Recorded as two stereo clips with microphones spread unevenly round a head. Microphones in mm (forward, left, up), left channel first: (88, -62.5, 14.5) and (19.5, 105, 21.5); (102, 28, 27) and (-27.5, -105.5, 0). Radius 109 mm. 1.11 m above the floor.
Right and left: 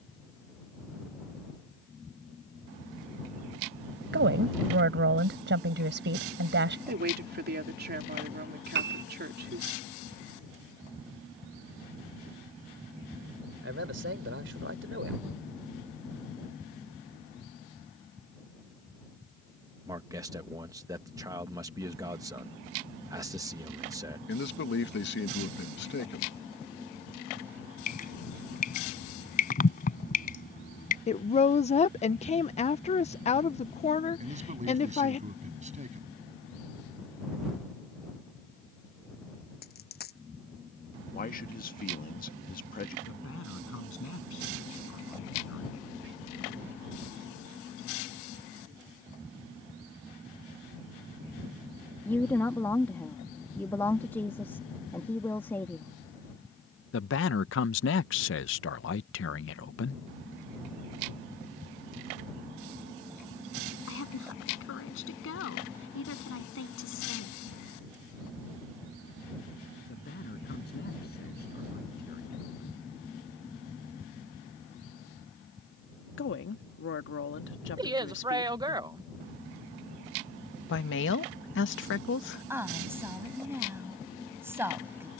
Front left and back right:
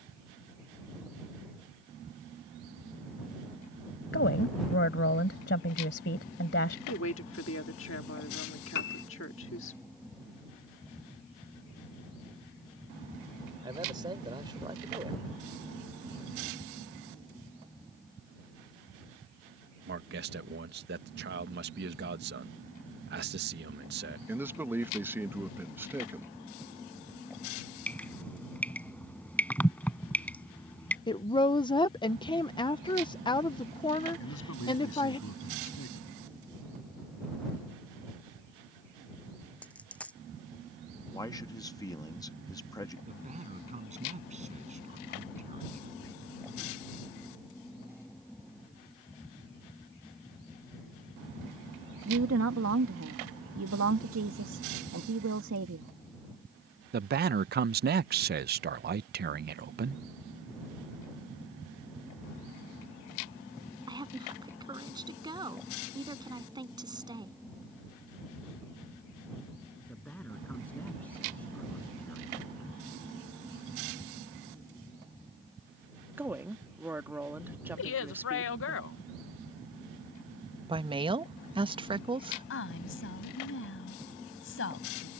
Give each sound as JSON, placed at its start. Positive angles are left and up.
{"t": 4.1, "sound": "a woman speaking", "azimuth_deg": 90}
{"t": 6.9, "sound": "a woman speaking", "azimuth_deg": 80}
{"t": 8.8, "sound": "a piano", "azimuth_deg": 90}
{"t": 13.6, "sound": "a man speaking", "azimuth_deg": 155}
{"t": 19.9, "sound": "a man speaking", "azimuth_deg": -170}
{"t": 24.3, "sound": "a man speaking", "azimuth_deg": -60}
{"t": 27.9, "sound": "dripping", "azimuth_deg": -30}
{"t": 31.1, "sound": "a woman speaking", "azimuth_deg": -20}
{"t": 34.2, "sound": "a man speaking", "azimuth_deg": 60}
{"t": 39.6, "sound": "a dropped coin", "azimuth_deg": -35}
{"t": 41.1, "sound": "a man speaking", "azimuth_deg": -25}
{"t": 43.1, "sound": "a man speaking", "azimuth_deg": -80}
{"t": 46.0, "sound": "whispering", "azimuth_deg": 95}
{"t": 52.0, "sound": "a woman speaking", "azimuth_deg": -150}
{"t": 56.9, "sound": "a man speaking", "azimuth_deg": -100}
{"t": 63.9, "sound": "a woman speaking", "azimuth_deg": -65}
{"t": 69.9, "sound": "a man speaking", "azimuth_deg": -35}
{"t": 76.2, "sound": "a woman speaking", "azimuth_deg": -55}
{"t": 77.8, "sound": "a woman speaking", "azimuth_deg": 45}
{"t": 80.7, "sound": "a woman speaking", "azimuth_deg": -75}
{"t": 82.5, "sound": "a woman speaking", "azimuth_deg": 35}